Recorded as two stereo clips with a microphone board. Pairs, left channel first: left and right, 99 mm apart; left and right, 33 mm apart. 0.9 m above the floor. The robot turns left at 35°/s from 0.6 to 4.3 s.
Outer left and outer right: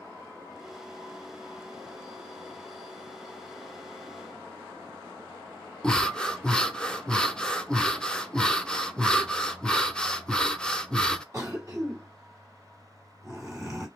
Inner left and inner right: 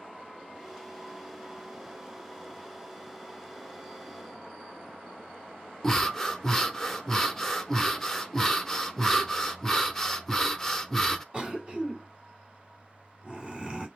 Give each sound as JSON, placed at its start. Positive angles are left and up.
{"t": 5.8, "sound": "breathing", "side_deg": 10, "distance_m": 0.6}
{"t": 11.3, "sound": "a cough", "side_deg": -35, "distance_m": 2.5}